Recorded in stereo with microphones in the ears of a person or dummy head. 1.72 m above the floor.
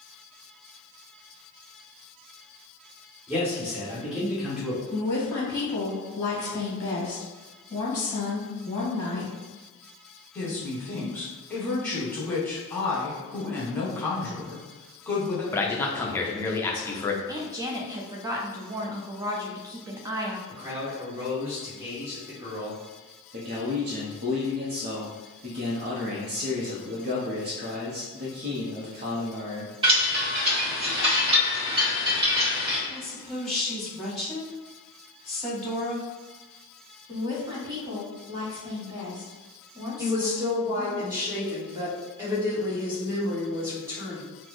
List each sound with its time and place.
3.3 s a man speaking: 10° right (ahead or behind), 2.0 m; by 4.8 s centre (ahead or behind), 1.0 m
4.9 s a woman speaking: 15° left (ahead or behind), 1.5 m
10.3 s a woman speaking: 10° left (ahead or behind), 1.0 m
15.5 s a man speaking: 10° left (ahead or behind), 0.6 m
17.3 s a woman speaking: 20° right (ahead or behind), 0.6 m
20.5 s a man speaking: 15° right (ahead or behind), 1.7 m
23.3 s a man speaking: 30° right (ahead or behind), 0.6 m
29.8 s a chime: 25° right (ahead or behind), 1.2 m
32.9 s a woman speaking: centre (ahead or behind), 1.4 m
37.1 s a woman speaking: 25° right (ahead or behind), 1.2 m
40.0 s a woman speaking: 15° right (ahead or behind), 1.6 m